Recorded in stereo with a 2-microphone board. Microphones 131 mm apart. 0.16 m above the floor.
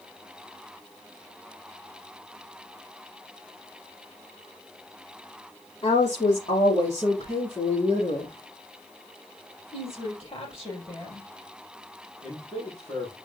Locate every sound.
5.8 s a woman speaking: 55° left (ahead or behind), 5.5 m
9.7 s a woman speaking: 50° left (ahead or behind), 5.5 m
12.2 s a man speaking: 60° left (ahead or behind), 5.5 m